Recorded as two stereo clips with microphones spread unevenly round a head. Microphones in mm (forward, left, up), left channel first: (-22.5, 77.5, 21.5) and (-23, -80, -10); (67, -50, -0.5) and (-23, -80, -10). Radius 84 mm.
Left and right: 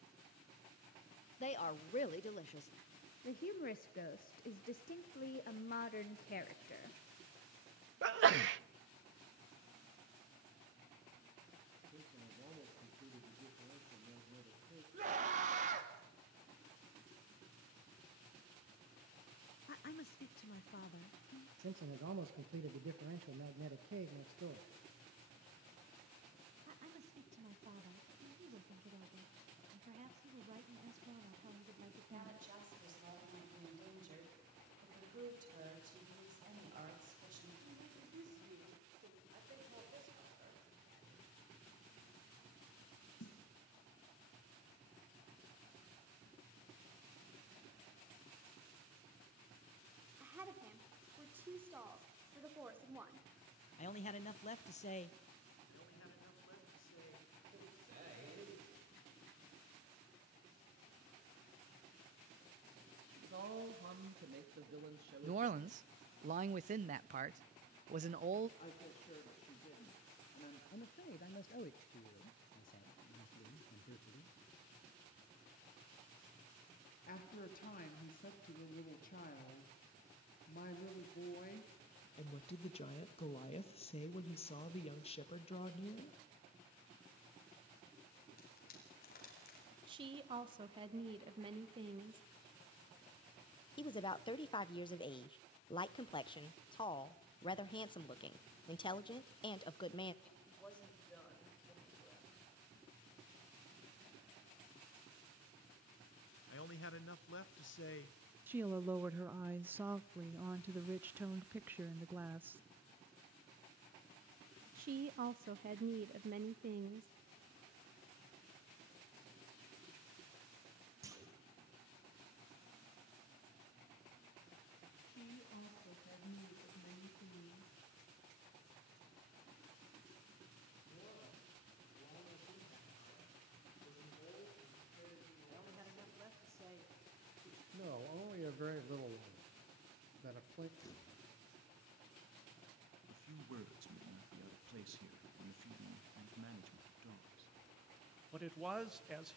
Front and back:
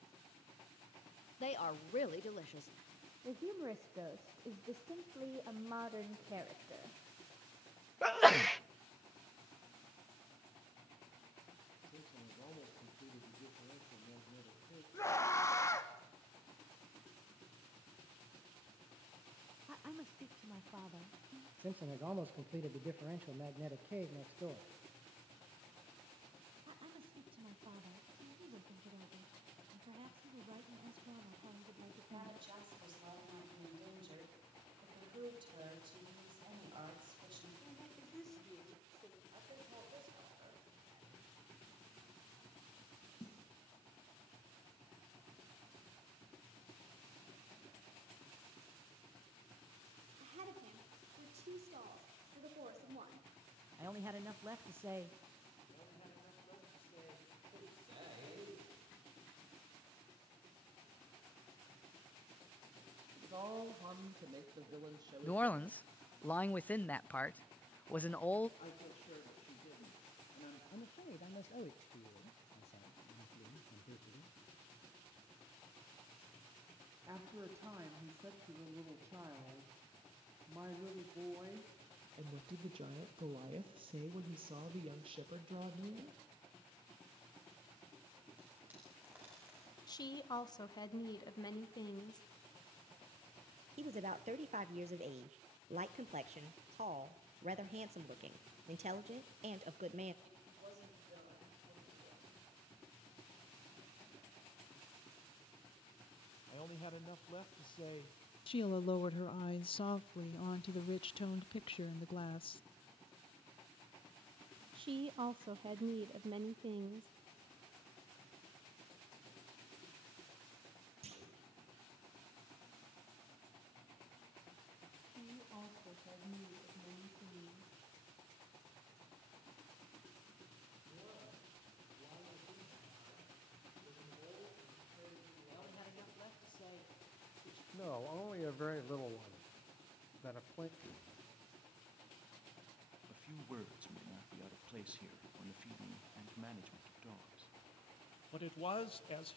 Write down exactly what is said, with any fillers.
They are really delicious. The humorous ghost is distinctly a modern character. I, I must speak to my father. Simpson has almost completed the differential magnetic cave next door. I, I must speak to my father. He will think it over. And perhaps he will write and ask Ronald how he would like it done. Now Jasper's life might be endangered. It behooved her to use any art sufficient. And what does this mean? I think not this father. Ahead of him were two stalls for the horse and one. I only had enough left to say. I only have enough left to say. To say. It's all hum to make the villain show. New Orleans, lying within that part, was an old. I feel sure that she didn't, and I'm. I'm afraid I must owe it to you, I said, meekly and fearfully. After a time, he said to the little child, "My little boy." And what did the giant Goliath say when he saw the young shepherd draw near? She also had need of many things. He was about thirty-five years of age, light complexion, tall, rather handsome looking, intelligent, and of good manners. It wasn't done anyway. I only had enough left to say. Sheila lowered her eyes softly onto the rich-toned picture in the glass. She also had need of many things. She also had need of many things. New Orleans, lying within that part, was an old and decrepit dwarf. I only had enough left to say. No, only a very little one. That a plain. A few words may not be out of place here on the feeding and management of dogs. But it was as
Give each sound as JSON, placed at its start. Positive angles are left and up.
{"t": 1.4, "sound": "a woman speaking", "azimuth_deg": 35, "distance_m": 0.5}
{"t": 3.2, "sound": "a woman speaking", "azimuth_deg": 125, "distance_m": 0.9}
{"t": 8.0, "sound": "a sneeze", "azimuth_deg": -70, "distance_m": 0.6}
{"t": 11.9, "sound": "a man speaking", "azimuth_deg": -25, "distance_m": 2.5}
{"t": 14.9, "sound": "a scream", "azimuth_deg": -40, "distance_m": 3.0}
{"t": 19.7, "sound": "a woman speaking", "azimuth_deg": 115, "distance_m": 0.8}
{"t": 21.6, "sound": "a man speaking", "azimuth_deg": -90, "distance_m": 1.5}
{"t": 26.7, "sound": "a woman speaking", "azimuth_deg": -135, "distance_m": 2.5}
{"t": 32.1, "sound": "a woman speaking", "azimuth_deg": -130, "distance_m": 10.0}
{"t": 37.6, "sound": "a woman speaking", "azimuth_deg": -65, "distance_m": 5.5}
{"t": 39.3, "sound": "a man speaking", "azimuth_deg": -130, "distance_m": 8.5}
{"t": 43.2, "sound": "a snare drum", "azimuth_deg": 85, "distance_m": 8.5}
{"t": 50.2, "sound": "a woman speaking", "azimuth_deg": -170, "distance_m": 4.0}
{"t": 53.8, "sound": "a man speaking", "azimuth_deg": 125, "distance_m": 0.9}
{"t": 55.7, "sound": "a man speaking", "azimuth_deg": 80, "distance_m": 5.0}
{"t": 57.5, "sound": "a man speaking", "azimuth_deg": -130, "distance_m": 7.5}
{"t": 63.2, "sound": "a woman speaking", "azimuth_deg": -115, "distance_m": 2.0}
{"t": 65.2, "sound": "a man speaking", "azimuth_deg": -60, "distance_m": 0.5}
{"t": 68.6, "sound": "a woman speaking", "azimuth_deg": 35, "distance_m": 3.0}
{"t": 70.7, "sound": "a man speaking", "azimuth_deg": 45, "distance_m": 0.7}
{"t": 77.1, "sound": "a woman speaking", "azimuth_deg": 120, "distance_m": 2.5}
{"t": 82.2, "sound": "a woman speaking", "azimuth_deg": 140, "distance_m": 1.6}
{"t": 88.4, "sound": "frying", "azimuth_deg": 120, "distance_m": 8.5}
{"t": 89.9, "sound": "a woman speaking", "azimuth_deg": -30, "distance_m": 1.7}
{"t": 93.8, "sound": "a woman speaking", "azimuth_deg": 150, "distance_m": 1.0}
{"t": 100.2, "sound": "a woman speaking", "azimuth_deg": 175, "distance_m": 7.5}
{"t": 106.5, "sound": "a man speaking", "azimuth_deg": 80, "distance_m": 0.9}
{"t": 108.5, "sound": "a woman speaking", "azimuth_deg": -15, "distance_m": 0.6}
{"t": 114.8, "sound": "a woman speaking", "azimuth_deg": -130, "distance_m": 0.5}
{"t": 121.0, "sound": "a clunk", "azimuth_deg": -160, "distance_m": 4.0}
{"t": 125.0, "sound": "a woman speaking", "azimuth_deg": 115, "distance_m": 3.0}
{"t": 130.8, "sound": "a man speaking", "azimuth_deg": 135, "distance_m": 5.5}
{"t": 135.5, "sound": "a man speaking", "azimuth_deg": -15, "distance_m": 3.0}
{"t": 137.7, "sound": "a man speaking", "azimuth_deg": -55, "distance_m": 1.5}
{"t": 140.8, "sound": "a camera shutter", "azimuth_deg": 70, "distance_m": 1.2}
{"t": 143.1, "sound": "a man speaking", "azimuth_deg": -85, "distance_m": 1.8}
{"t": 148.3, "sound": "a man speaking", "azimuth_deg": -5, "distance_m": 1.3}